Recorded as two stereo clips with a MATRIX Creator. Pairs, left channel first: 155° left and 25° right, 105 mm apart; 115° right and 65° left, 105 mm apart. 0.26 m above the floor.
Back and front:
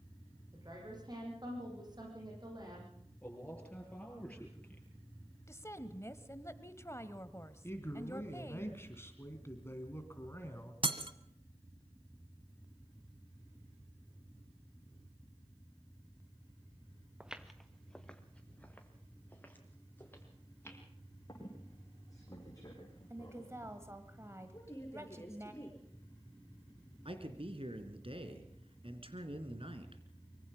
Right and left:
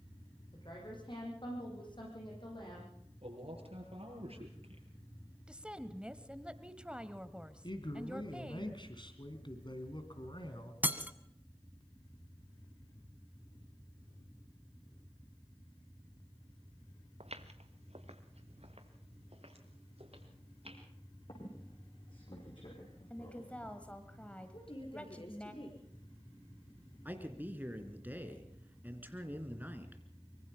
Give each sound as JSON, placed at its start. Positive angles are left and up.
{"t": 0.5, "sound": "a woman speaking", "azimuth_deg": -70, "distance_m": 10.0}
{"t": 3.2, "sound": "a man speaking", "azimuth_deg": 80, "distance_m": 6.0}
{"t": 5.5, "sound": "a woman speaking", "azimuth_deg": 140, "distance_m": 1.0}
{"t": 7.6, "sound": "a man speaking", "azimuth_deg": -140, "distance_m": 3.0}
{"t": 10.8, "sound": "breaking glass", "azimuth_deg": 0, "distance_m": 1.1}
{"t": 17.2, "sound": "footsteps", "azimuth_deg": 55, "distance_m": 1.2}
{"t": 21.3, "sound": "a squeak", "azimuth_deg": -145, "distance_m": 6.5}
{"t": 23.1, "sound": "a woman speaking", "azimuth_deg": -50, "distance_m": 1.6}
{"t": 24.5, "sound": "a woman speaking", "azimuth_deg": -140, "distance_m": 5.5}
{"t": 27.1, "sound": "a man speaking", "azimuth_deg": -5, "distance_m": 2.5}